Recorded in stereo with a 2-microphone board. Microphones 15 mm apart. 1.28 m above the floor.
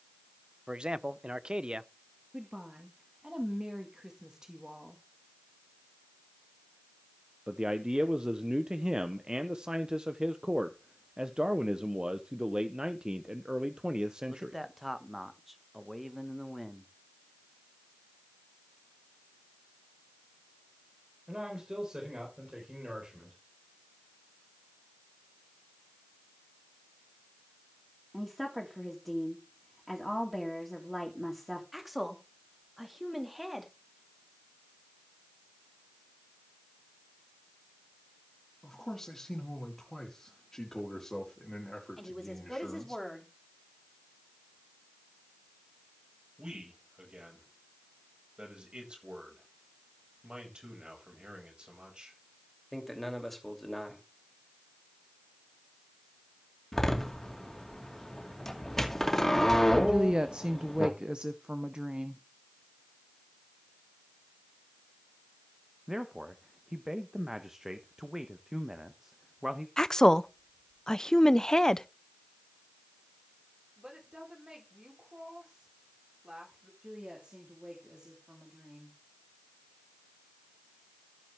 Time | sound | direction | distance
0.7 | a man speaking | 75° right (ahead or behind) | 0.7 m
2.3 | a woman speaking | 40° right (ahead or behind) | 1.8 m
7.5 | a man speaking | 60° right (ahead or behind) | 0.7 m
14.3 | a man speaking | 10° right (ahead or behind) | 1.3 m
21.3 | a man speaking | 60° right (ahead or behind) | 4.5 m
28.1 | a woman speaking | 5° left (ahead or behind) | 2.5 m
31.7 | a woman speaking | 5° right (ahead or behind) | 2 m
38.6 | a man speaking | 30° left (ahead or behind) | 3 m
42.0 | a woman speaking | 10° left (ahead or behind) | 4 m
46.4 | a man speaking | 85° right | 5.5 m
52.7 | a man speaking | 10° left (ahead or behind) | 2.5 m
56.7 | a door slam | 20° left (ahead or behind) | 2.5 m
59.9 | a woman speaking | 75° right (ahead or behind) | 0.6 m
65.9 | a man speaking | 30° right (ahead or behind) | 0.9 m
69.8 | a woman speaking | 40° left (ahead or behind) | 0.6 m
73.8 | a woman speaking | 60° right (ahead or behind) | 4.5 m
76.8 | a woman speaking | 85° right | 3.5 m